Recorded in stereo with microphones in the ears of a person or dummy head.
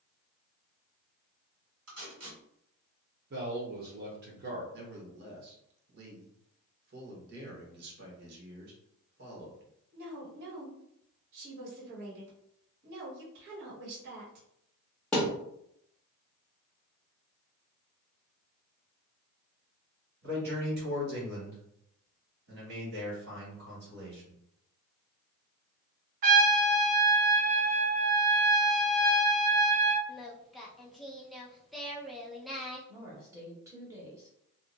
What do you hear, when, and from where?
1.9 s tape being pulled: 80° right, 2.0 m
3.3 s a man speaking: 55° right (ahead or behind), 0.8 m
4.7 s a man speaking: 60° right (ahead or behind), 1.3 m
9.9 s a woman speaking: 65° right (ahead or behind), 1.7 m
15.1 s a thud: 10° left (ahead or behind), 0.9 m
20.2 s a man speaking: 75° right (ahead or behind), 1.8 m
26.2 s a trumpet: 45° right (ahead or behind), 0.7 m
30.1 s singing: 5° left (ahead or behind), 0.5 m
32.9 s a woman speaking: 20° right (ahead or behind), 0.9 m